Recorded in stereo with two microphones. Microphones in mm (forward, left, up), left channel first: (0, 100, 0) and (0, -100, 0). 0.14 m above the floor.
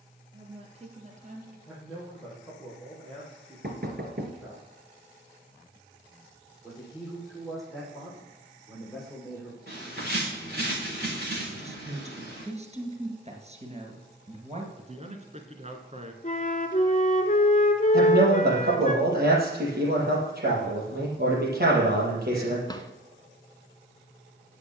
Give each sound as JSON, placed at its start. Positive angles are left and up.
{"t": 0.3, "sound": "a woman speaking", "side_deg": -25, "distance_m": 3.0}
{"t": 1.7, "sound": "a man speaking", "side_deg": 5, "distance_m": 4.0}
{"t": 3.6, "sound": "knocking", "side_deg": -55, "distance_m": 1.8}
{"t": 6.6, "sound": "a man speaking", "side_deg": 0, "distance_m": 7.0}
{"t": 9.7, "sound": "a bird", "side_deg": -55, "distance_m": 5.5}
{"t": 11.4, "sound": "a woman speaking", "side_deg": -35, "distance_m": 2.5}
{"t": 14.8, "sound": "a man speaking", "side_deg": -35, "distance_m": 1.8}
{"t": 16.2, "sound": "a flute", "side_deg": 40, "distance_m": 1.3}
{"t": 17.9, "sound": "a man speaking", "side_deg": -55, "distance_m": 5.0}
{"t": 22.7, "sound": "a drawer", "side_deg": 20, "distance_m": 0.8}